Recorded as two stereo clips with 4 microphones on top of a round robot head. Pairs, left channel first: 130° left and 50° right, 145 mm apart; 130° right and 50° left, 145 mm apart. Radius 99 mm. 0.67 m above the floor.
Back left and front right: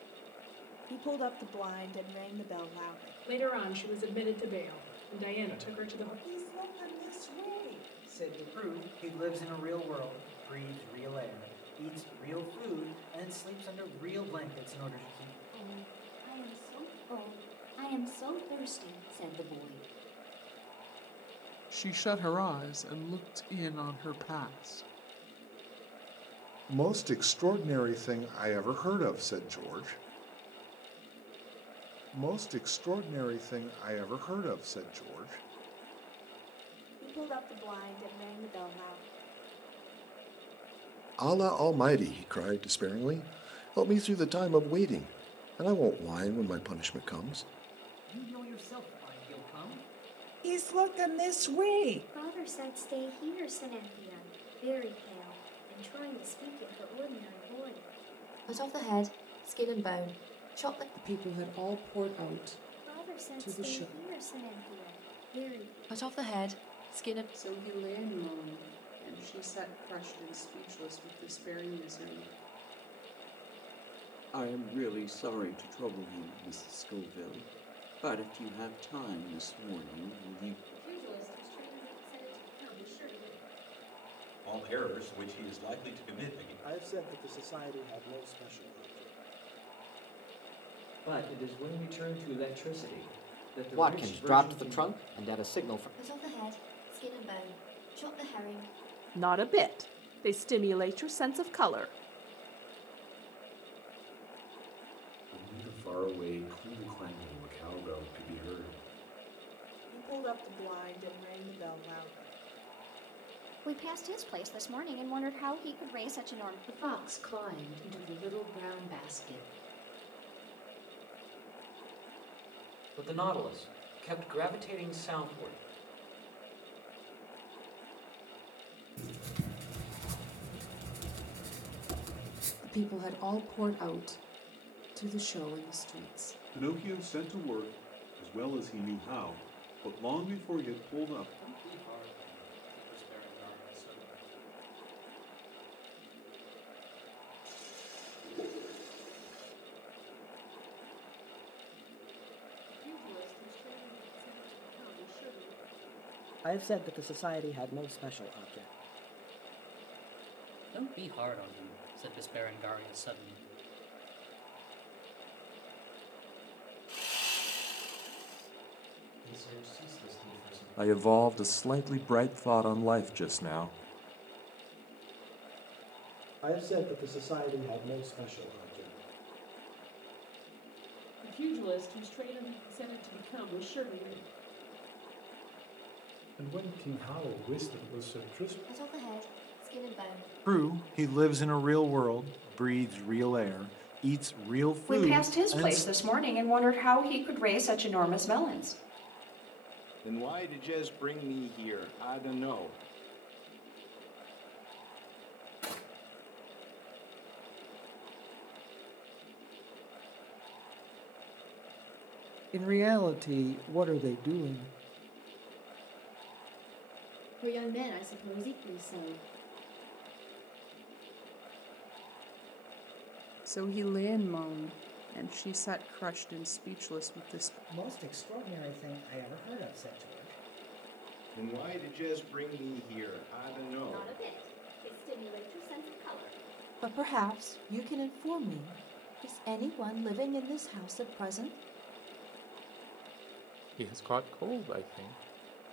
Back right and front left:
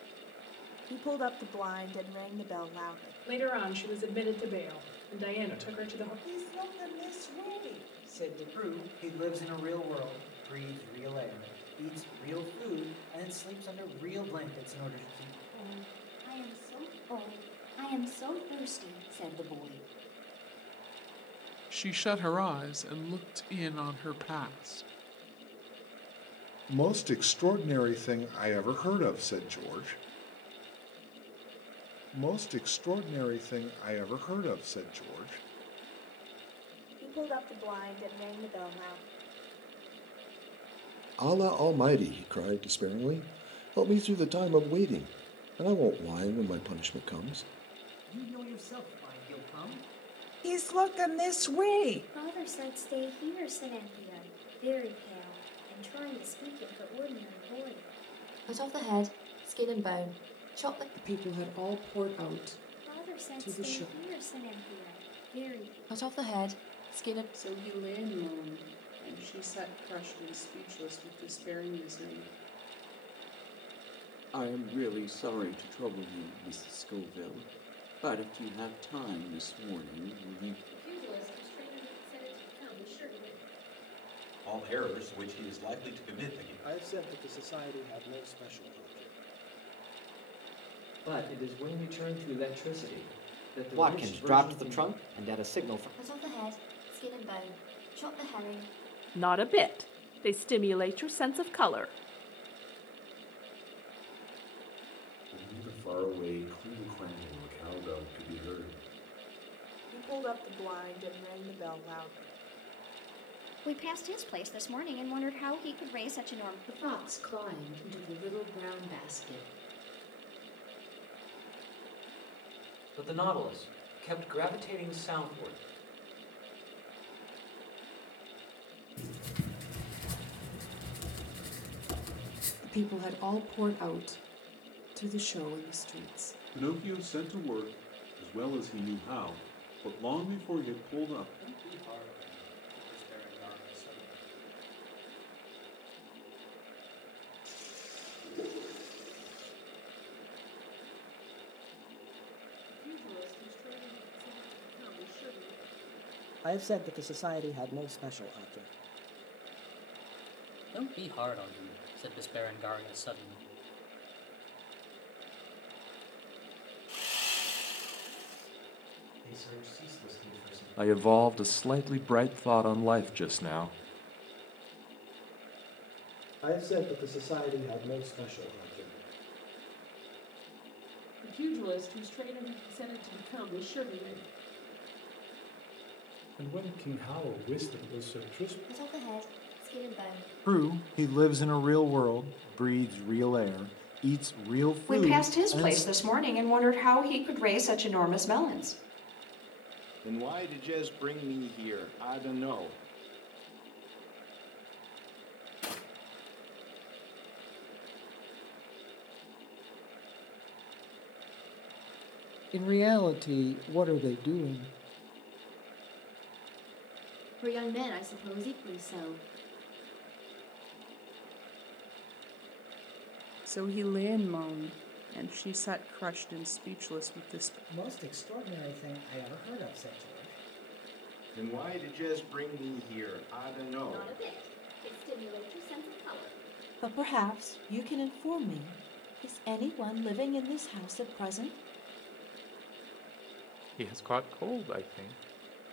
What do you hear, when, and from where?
0.9 s a woman speaking: 165° left, 1.0 m
3.2 s a woman speaking: 175° right, 4 m
6.2 s a woman speaking: 175° right, 5.5 m
8.6 s a man speaking: 145° right, 3.5 m
15.5 s a woman speaking: 105° right, 4.5 m
17.1 s a woman speaking: 170° right, 5.5 m
21.7 s a woman speaking: 130° left, 0.6 m
26.7 s a man speaking: 115° right, 0.9 m
32.1 s a man speaking: 115° right, 0.7 m
37.0 s a woman speaking: 165° right, 3 m
41.2 s a man speaking: 40° left, 0.7 m
48.1 s a man speaking: 150° right, 6.5 m
50.4 s a woman speaking: 45° right, 0.7 m
52.1 s a woman speaking: 145° right, 4 m
58.5 s a woman speaking: 85° left, 1.1 m
60.9 s a woman speaking: 90° right, 2.5 m
62.9 s a woman speaking: 115° right, 2 m
65.9 s a woman speaking: 150° right, 0.9 m
67.3 s a woman speaking: 165° right, 4.5 m
74.3 s a woman speaking: 175° right, 1.4 m
80.7 s a woman speaking: 120° right, 5.5 m
84.5 s a man speaking: straight behind, 4 m
86.6 s a man speaking: 125° right, 1.6 m
91.0 s a man speaking: 175° right, 2.5 m
93.8 s a man speaking: 80° left, 0.8 m
96.0 s a woman speaking: straight behind, 2.5 m
99.2 s a woman speaking: 70° right, 0.6 m
105.3 s a man speaking: 135° right, 7 m
109.9 s a woman speaking: 165° left, 2 m
113.7 s a woman speaking: 110° right, 1.0 m
116.7 s a woman speaking: 135° right, 7.5 m
123.0 s a man speaking: 135° right, 4.5 m
129.0 s writing: 95° right, 3 m
132.6 s a woman speaking: 170° right, 1.8 m
136.5 s a man speaking: 165° right, 1.7 m
141.4 s a man speaking: 175° right, 4 m
147.4 s a toilet flushing: 155° right, 2.5 m
152.7 s a woman speaking: 165° right, 5 m
156.4 s a man speaking: 65° left, 0.6 m
160.7 s a man speaking: 80° right, 1.1 m
166.9 s sawing: 170° right, 3 m
169.2 s a man speaking: 110° right, 6.5 m
170.8 s a man speaking: 165° left, 0.6 m
176.4 s a man speaking: 105° right, 1.9 m
181.2 s a woman speaking: 175° left, 2 m
186.4 s a man speaking: 120° right, 3.5 m
188.7 s a woman speaking: 145° right, 7 m
190.5 s a man speaking: 135° right, 0.8 m
194.9 s a woman speaking: 150° right, 4 m
200.0 s a man speaking: 90° left, 0.8 m
205.6 s crushing: 155° right, 6.5 m
212.5 s a man speaking: 110° right, 0.6 m
217.4 s a woman speaking: 145° left, 2.0 m
223.5 s a woman speaking: 95° left, 0.5 m
227.7 s a man speaking: 95° right, 3.5 m
231.3 s a man speaking: 165° left, 3.5 m
233.8 s a woman speaking: 155° right, 3 m
236.8 s a woman speaking: 110° right, 1.1 m
243.8 s a man speaking: 30° right, 0.6 m